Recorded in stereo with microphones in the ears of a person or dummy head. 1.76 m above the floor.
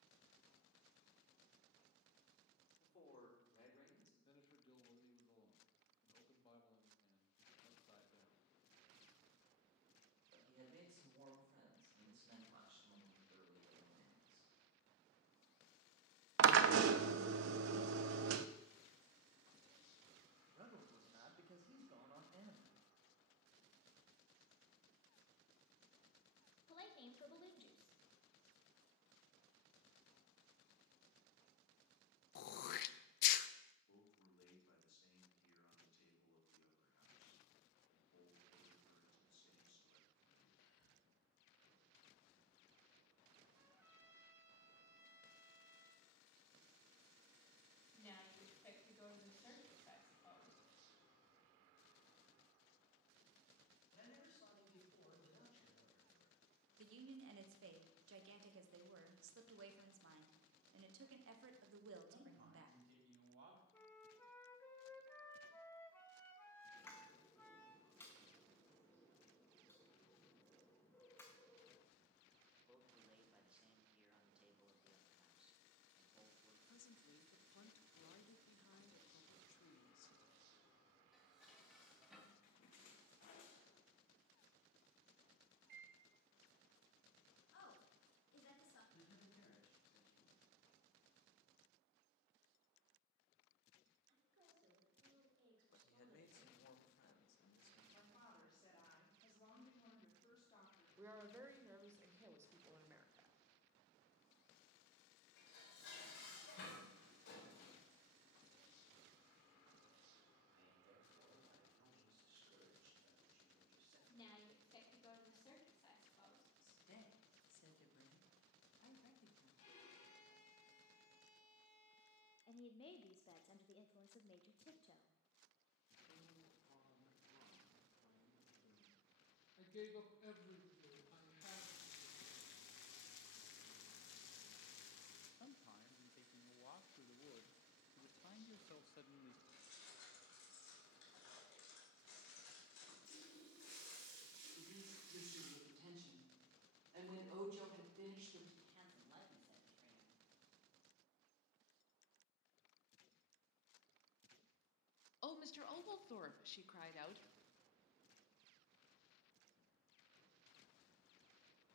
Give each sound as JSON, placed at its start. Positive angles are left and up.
{"t": 2.8, "sound": "a man speaking", "side_deg": 40, "distance_m": 5.0}
{"t": 4.2, "sound": "a man speaking", "side_deg": 30, "distance_m": 1.6}
{"t": 10.3, "sound": "a man speaking", "side_deg": -50, "distance_m": 3.5}
{"t": 16.4, "sound": "a drill", "side_deg": -65, "distance_m": 0.5}
{"t": 20.5, "sound": "a man speaking", "side_deg": -35, "distance_m": 1.7}
{"t": 26.7, "sound": "a woman speaking", "side_deg": 30, "distance_m": 1.4}
{"t": 32.4, "sound": "throat clearing", "side_deg": 55, "distance_m": 0.6}
{"t": 33.9, "sound": "a man speaking", "side_deg": 85, "distance_m": 3.0}
{"t": 40.6, "sound": "whispering", "side_deg": 65, "distance_m": 6.5}
{"t": 43.5, "sound": "a trumpet", "side_deg": -15, "distance_m": 2.0}
{"t": 47.9, "sound": "a woman speaking", "side_deg": 15, "distance_m": 3.5}
{"t": 53.9, "sound": "a man speaking", "side_deg": 45, "distance_m": 7.0}
{"t": 56.8, "sound": "a woman speaking", "side_deg": -80, "distance_m": 1.3}
{"t": 62.1, "sound": "a man speaking", "side_deg": -85, "distance_m": 4.5}
{"t": 63.7, "sound": "a flute", "side_deg": 10, "distance_m": 1.1}
{"t": 66.8, "sound": "a pop", "side_deg": 15, "distance_m": 1.4}
{"t": 72.7, "sound": "a man speaking", "side_deg": -5, "distance_m": 1.7}
{"t": 76.7, "sound": "a woman speaking", "side_deg": 75, "distance_m": 0.8}
{"t": 81.1, "sound": "dishes clattering", "side_deg": 0, "distance_m": 1.7}
{"t": 82.4, "sound": "a splash", "side_deg": 55, "distance_m": 1.5}
{"t": 85.7, "sound": "a microwave", "side_deg": -65, "distance_m": 1.1}
{"t": 87.5, "sound": "a woman speaking", "side_deg": 80, "distance_m": 3.0}
{"t": 88.9, "sound": "a man speaking", "side_deg": 60, "distance_m": 6.5}
{"t": 94.1, "sound": "a woman speaking", "side_deg": -75, "distance_m": 5.0}
{"t": 95.7, "sound": "a man speaking", "side_deg": 65, "distance_m": 1.4}
{"t": 97.9, "sound": "a woman speaking", "side_deg": 25, "distance_m": 3.5}
{"t": 101.0, "sound": "a woman speaking", "side_deg": -15, "distance_m": 1.2}
{"t": 105.4, "sound": "dishes clattering", "side_deg": 65, "distance_m": 4.5}
{"t": 110.5, "sound": "a man speaking", "side_deg": -65, "distance_m": 4.5}
{"t": 114.1, "sound": "a woman speaking", "side_deg": 25, "distance_m": 2.5}
{"t": 116.6, "sound": "a woman speaking", "side_deg": 60, "distance_m": 1.7}
{"t": 119.6, "sound": "a violin", "side_deg": 45, "distance_m": 4.0}
{"t": 122.5, "sound": "a woman speaking", "side_deg": 30, "distance_m": 0.6}
{"t": 126.0, "sound": "a man speaking", "side_deg": 75, "distance_m": 2.0}
{"t": 129.6, "sound": "a woman speaking", "side_deg": 55, "distance_m": 1.7}
{"t": 131.4, "sound": "boiling", "side_deg": 70, "distance_m": 1.4}
{"t": 135.4, "sound": "a man speaking", "side_deg": 50, "distance_m": 0.5}
{"t": 139.5, "sound": "keys jangling", "side_deg": 80, "distance_m": 4.5}
{"t": 143.1, "sound": "a running tap", "side_deg": -65, "distance_m": 4.5}
{"t": 144.6, "sound": "a woman speaking", "side_deg": -65, "distance_m": 4.5}
{"t": 148.6, "sound": "a woman speaking", "side_deg": -35, "distance_m": 3.0}
{"t": 155.2, "sound": "a woman speaking", "side_deg": 55, "distance_m": 0.7}